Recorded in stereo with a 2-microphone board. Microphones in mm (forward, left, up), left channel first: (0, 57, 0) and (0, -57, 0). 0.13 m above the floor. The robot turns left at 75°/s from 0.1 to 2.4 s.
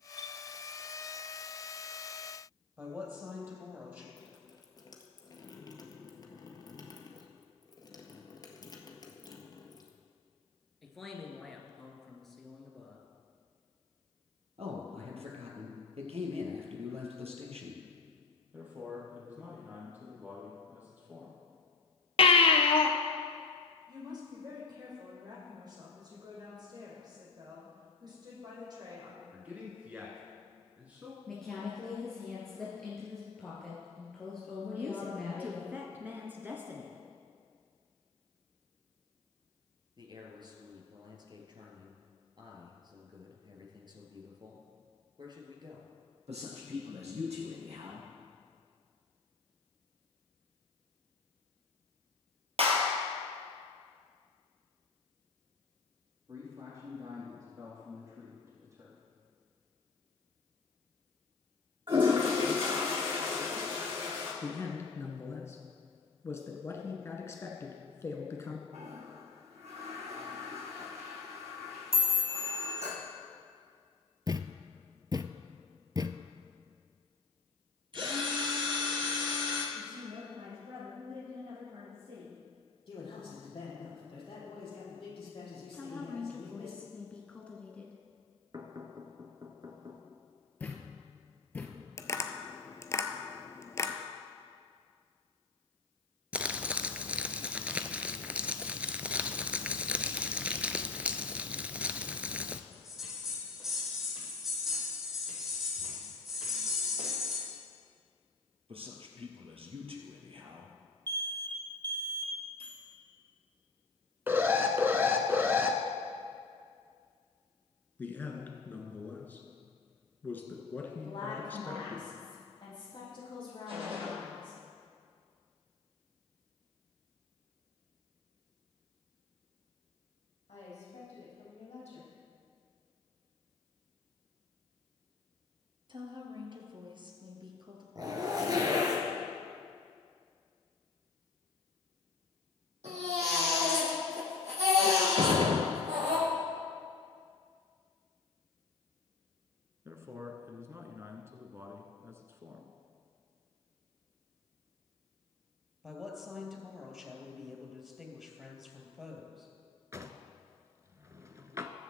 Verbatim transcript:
By what sign tomorrow? A flaming lamp hung from the ceiling above. Oh, I had forgotten. It came in after you left the station. Therefore, it is not united to the body as its form. You must be very careful in wrapping yourself as you go downstairs, said Belle, who stood by the tray. You're getting theatrical. It's so... Mechanically, his hand slipped into his pocket and closed over the automatic to affect man's destiny. The air was sweet, the landscape charming. I, so good, everything so beautiful. Where should we go? For such people as you two, anyhow. Three flashing diamonds fell from the tree to the turf. The end, nonetheless, was that what he had expected failed to come. For such people as you two, anyhow. The end, nonetheless, was that what he Black had expected. Masks and spectacles round their eyes. I expected it from your letter. Tell how rank a voice may be cultivated. Therefore, it is not united to the body as its form. By what sign tomorrow shall we be able to distinguish friends from foes?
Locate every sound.
0.2 s a chime: 5° right (ahead or behind), 2.0 m; by 0.4 s 20° right (ahead or behind), 2.0 m
2.8 s a woman speaking: 20° right (ahead or behind), 3 m
4.2 s dripping: 35° left (ahead or behind), 1.6 m
10.8 s a man speaking: 5° left (ahead or behind), 2 m
14.6 s a man speaking: 65° right (ahead or behind), 2.5 m
18.5 s a man speaking: 15° right (ahead or behind), 4.5 m
22.2 s a baby crying: 60° left (ahead or behind), 1.2 m
23.9 s a woman speaking: 40° right (ahead or behind), 5 m
29.3 s a man speaking: 15° right (ahead or behind), 2.0 m
31.3 s a woman speaking: 5° left (ahead or behind), 2.5 m
34.6 s a woman speaking: 15° right (ahead or behind), 1.5 m
40.0 s a man speaking: 40° right (ahead or behind), 2.5 m
46.3 s a man speaking: 70° right (ahead or behind), 5.5 m
52.6 s a clap: 60° right (ahead or behind), 2 m
56.3 s a man speaking: 30° right (ahead or behind), 4.5 m
61.9 s a toilet flushing: 45° right (ahead or behind), 5 m
64.4 s a man speaking: 25° left (ahead or behind), 1.8 m
68.7 s a toilet flushing: 75° right (ahead or behind), 3 m
71.9 s a chime: 55° left (ahead or behind), 1.6 m
74.3 s a thud: 35° right (ahead or behind), 0.5 m
77.9 s a drill: 45° right (ahead or behind), 3 m
79.7 s a woman speaking: 70° right (ahead or behind), 5 m
82.9 s a man speaking: 50° left (ahead or behind), 4.5 m
85.7 s a woman speaking: 10° left (ahead or behind), 1.4 m
88.5 s knocking: 40° right (ahead or behind), 1.7 m
90.6 s a thud: 15° left (ahead or behind), 1.3 m
92.0 s tapping: 25° left (ahead or behind), 0.8 m
96.3 s crumpling: 10° right (ahead or behind), 0.6 m
102.7 s a bell: 5° right (ahead or behind), 4 m
108.7 s a man speaking: 55° right (ahead or behind), 2.5 m
111.1 s an alarm: 35° right (ahead or behind), 1.2 m
112.6 s a microwave: 60° right (ahead or behind), 2.5 m
114.3 s an alarm: 20° right (ahead or behind), 1.0 m
118.0 s a man speaking: 15° left (ahead or behind), 1.8 m
121.0 s a woman speaking: 45° left (ahead or behind), 5.5 m
123.7 s a gunshot: 55° right (ahead or behind), 3.5 m
130.5 s a woman speaking: 70° left (ahead or behind), 4.5 m
135.9 s a woman speaking: 45° right (ahead or behind), 2 m
137.9 s a zipper: 35° right (ahead or behind), 2 m
142.8 s a baby crying: 75° right (ahead or behind), 5 m
145.2 s a gunshot: 60° right (ahead or behind), 1.1 m
149.8 s a man speaking: 25° right (ahead or behind), 1.3 m
155.8 s a woman speaking: 5° right (ahead or behind), 2.5 m
159.9 s a drawer: 25° right (ahead or behind), 0.8 m